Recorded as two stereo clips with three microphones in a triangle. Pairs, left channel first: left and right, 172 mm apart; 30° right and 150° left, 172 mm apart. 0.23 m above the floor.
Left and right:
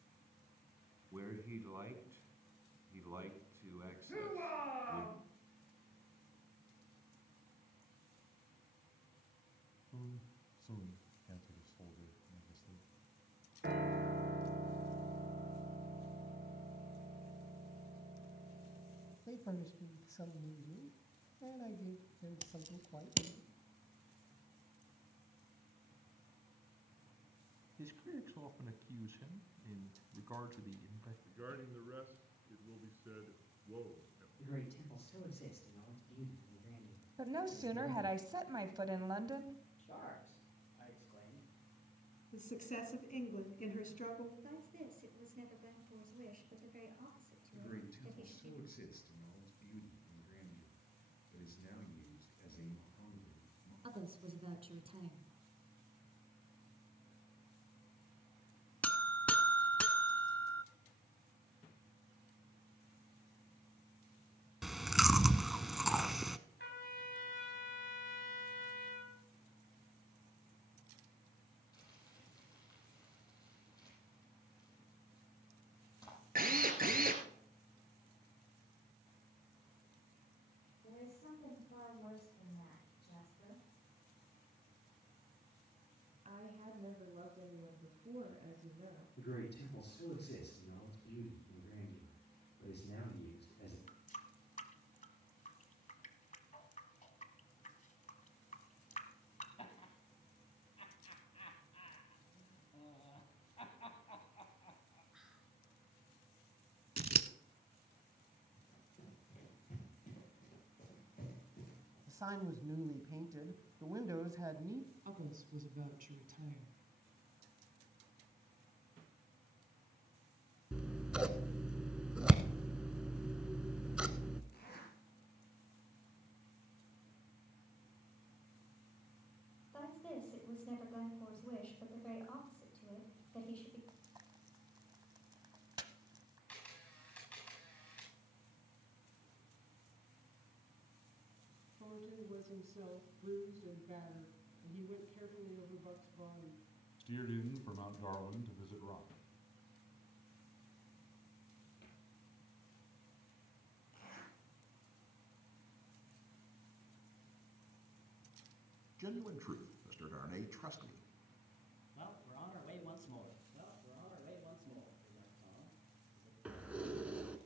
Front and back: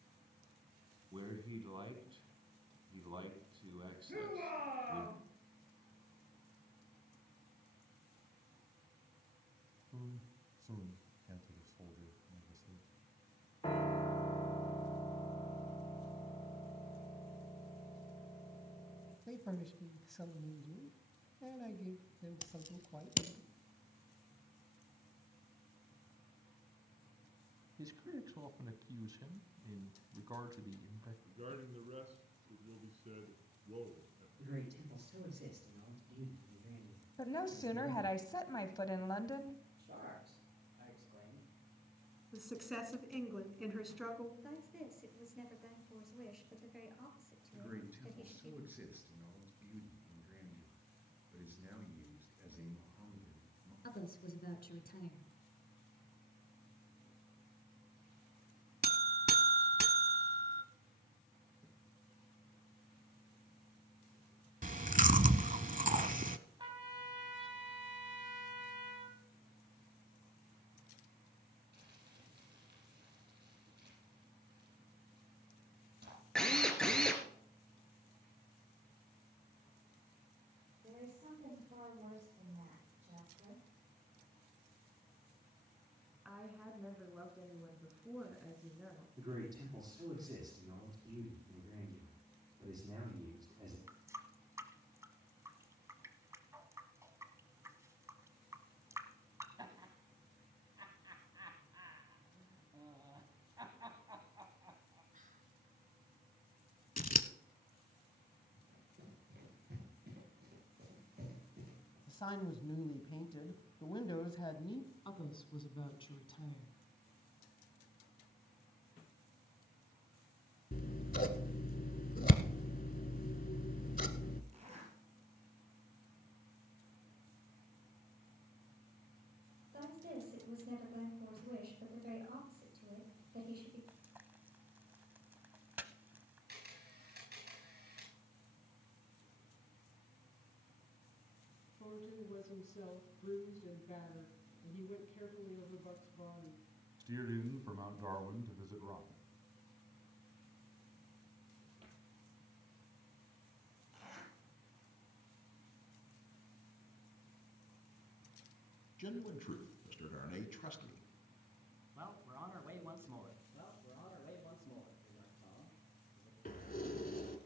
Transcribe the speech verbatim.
where he liked, he liked to access would Soon, soon, answered a soldier nervously. They furnished me some amusement, and I gave them something quite easy. His critics often accuse him, in regard to the impact. Regarding the rest, it will be said, woe. The great temple still exists in all its beauty and grandeur. But no sooner had I set my foot in London. Charles, I exclaimed. The success of England in her struggle. Besides this, it was never Balfour's wish, but the very opposite to it. The great temple still exists in all its beauty and grandeur, but is now used as a Mohammedan. Others was about to retire. There's something far worse than that, Jasper. I had never loved anyone before, as you know. The great temple still exists in all its beauty and grandeur, but is now used as a... The sign was newly painted. The windows had neat... Others was about to retire. Besides this, it was never Balfour's wish, but the very opposite to it, that he should be... Thornton was himself bruised and battered, and he went carefully over Buck's body. Steered in for Mount Darwin to visit Rock. Genuine truth, Mister Darnay, trust me. Well, we're on our way once more. Well, we're on our way once more, remarked Tom.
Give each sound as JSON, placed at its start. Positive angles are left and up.
{"t": 1.1, "sound": "a man speaking", "azimuth_deg": -160, "distance_m": 2.5}
{"t": 4.1, "sound": "a shout", "azimuth_deg": 170, "distance_m": 4.5}
{"t": 9.9, "sound": "a man speaking", "azimuth_deg": 110, "distance_m": 1.0}
{"t": 13.6, "sound": "a piano", "azimuth_deg": -90, "distance_m": 3.0}
{"t": 19.3, "sound": "a man speaking", "azimuth_deg": 55, "distance_m": 1.1}
{"t": 22.4, "sound": "scissors", "azimuth_deg": -60, "distance_m": 0.7}
{"t": 27.8, "sound": "a man speaking", "azimuth_deg": -155, "distance_m": 1.2}
{"t": 31.2, "sound": "a man speaking", "azimuth_deg": -165, "distance_m": 2.0}
{"t": 34.4, "sound": "a man speaking", "azimuth_deg": 145, "distance_m": 8.5}
{"t": 37.2, "sound": "a woman speaking", "azimuth_deg": -65, "distance_m": 1.0}
{"t": 39.8, "sound": "a man speaking", "azimuth_deg": 135, "distance_m": 7.0}
{"t": 42.3, "sound": "a woman speaking", "azimuth_deg": 60, "distance_m": 2.5}
{"t": 44.4, "sound": "a woman speaking", "azimuth_deg": -125, "distance_m": 4.0}
{"t": 47.5, "sound": "a man speaking", "azimuth_deg": 70, "distance_m": 4.0}
{"t": 53.8, "sound": "a woman speaking", "azimuth_deg": -35, "distance_m": 2.5}
{"t": 58.8, "sound": "a buzzer", "azimuth_deg": 170, "distance_m": 0.6}
{"t": 64.6, "sound": "chewing", "azimuth_deg": 180, "distance_m": 0.7}
{"t": 66.6, "sound": "a trumpet", "azimuth_deg": 85, "distance_m": 8.0}
{"t": 71.7, "sound": "crumpling", "azimuth_deg": 155, "distance_m": 6.5}
{"t": 76.3, "sound": "a drill", "azimuth_deg": -115, "distance_m": 2.0}
{"t": 80.8, "sound": "a woman speaking", "azimuth_deg": 100, "distance_m": 9.5}
{"t": 86.2, "sound": "a woman speaking", "azimuth_deg": -125, "distance_m": 2.0}
{"t": 89.2, "sound": "a man speaking", "azimuth_deg": 90, "distance_m": 8.0}
{"t": 93.9, "sound": "a running tap", "azimuth_deg": 85, "distance_m": 1.3}
{"t": 99.6, "sound": "laughter", "azimuth_deg": 100, "distance_m": 1.3}
{"t": 105.1, "sound": "whispering", "azimuth_deg": -175, "distance_m": 3.5}
{"t": 107.0, "sound": "scissors", "azimuth_deg": -65, "distance_m": 0.7}
{"t": 108.5, "sound": "running footsteps", "azimuth_deg": 145, "distance_m": 7.5}
{"t": 112.1, "sound": "a man speaking", "azimuth_deg": -45, "distance_m": 1.0}
{"t": 115.0, "sound": "a woman speaking", "azimuth_deg": -85, "distance_m": 2.5}
{"t": 120.7, "sound": "scissors", "azimuth_deg": -5, "distance_m": 0.9}
{"t": 124.5, "sound": "a zipper", "azimuth_deg": 100, "distance_m": 5.5}
{"t": 129.7, "sound": "a woman speaking", "azimuth_deg": 170, "distance_m": 7.5}
{"t": 133.9, "sound": "frying", "azimuth_deg": -135, "distance_m": 0.7}
{"t": 136.5, "sound": "a camera shutter", "azimuth_deg": 170, "distance_m": 8.0}
{"t": 141.8, "sound": "a woman speaking", "azimuth_deg": -60, "distance_m": 2.0}
{"t": 147.0, "sound": "a man speaking", "azimuth_deg": 105, "distance_m": 1.6}
{"t": 151.8, "sound": "a cupboard door", "azimuth_deg": 95, "distance_m": 3.5}
{"t": 153.9, "sound": "a zipper", "azimuth_deg": 60, "distance_m": 6.5}
{"t": 159.0, "sound": "a man speaking", "azimuth_deg": -20, "distance_m": 1.8}
{"t": 161.9, "sound": "a man speaking", "azimuth_deg": 75, "distance_m": 2.5}
{"t": 163.5, "sound": "a man speaking", "azimuth_deg": -60, "distance_m": 4.0}
{"t": 166.4, "sound": "keys jangling", "azimuth_deg": -10, "distance_m": 1.6}